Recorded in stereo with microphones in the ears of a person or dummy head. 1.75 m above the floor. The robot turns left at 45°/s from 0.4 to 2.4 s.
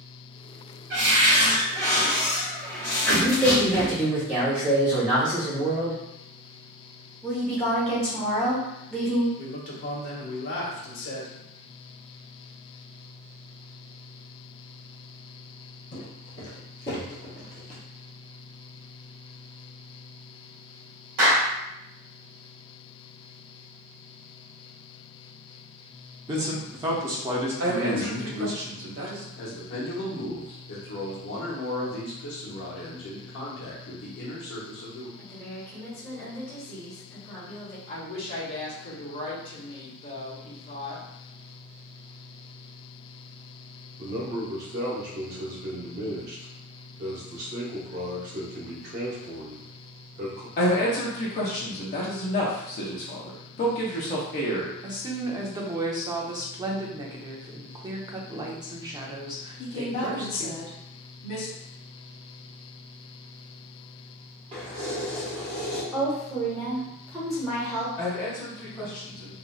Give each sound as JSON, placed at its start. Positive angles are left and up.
{"t": 0.9, "sound": "a cupboard door", "azimuth_deg": -115, "distance_m": 1.8}
{"t": 3.1, "sound": "a man speaking", "side_deg": 0, "distance_m": 1.7}
{"t": 7.2, "sound": "a woman speaking", "side_deg": 5, "distance_m": 1.4}
{"t": 9.4, "sound": "a man speaking", "side_deg": 65, "distance_m": 1.1}
{"t": 15.9, "sound": "footsteps", "side_deg": 35, "distance_m": 2.0}
{"t": 21.2, "sound": "a clap", "side_deg": -50, "distance_m": 1.2}
{"t": 26.3, "sound": "a man speaking", "side_deg": -20, "distance_m": 0.7}
{"t": 27.6, "sound": "a man speaking", "side_deg": -80, "distance_m": 1.0}
{"t": 29.4, "sound": "a man speaking", "side_deg": 55, "distance_m": 1.0}
{"t": 35.2, "sound": "a woman speaking", "side_deg": 10, "distance_m": 1.9}
{"t": 37.9, "sound": "a woman speaking", "side_deg": 40, "distance_m": 1.1}
{"t": 44.0, "sound": "a man speaking", "side_deg": -50, "distance_m": 1.1}
{"t": 50.6, "sound": "a man speaking", "side_deg": 40, "distance_m": 0.7}
{"t": 54.8, "sound": "a woman speaking", "side_deg": -15, "distance_m": 0.6}
{"t": 59.6, "sound": "a woman speaking", "side_deg": 45, "distance_m": 1.1}
{"t": 64.5, "sound": "keys jangling", "side_deg": -25, "distance_m": 1.6}
{"t": 65.9, "sound": "a woman speaking", "side_deg": 5, "distance_m": 1.8}
{"t": 68.0, "sound": "a man speaking", "side_deg": 15, "distance_m": 1.4}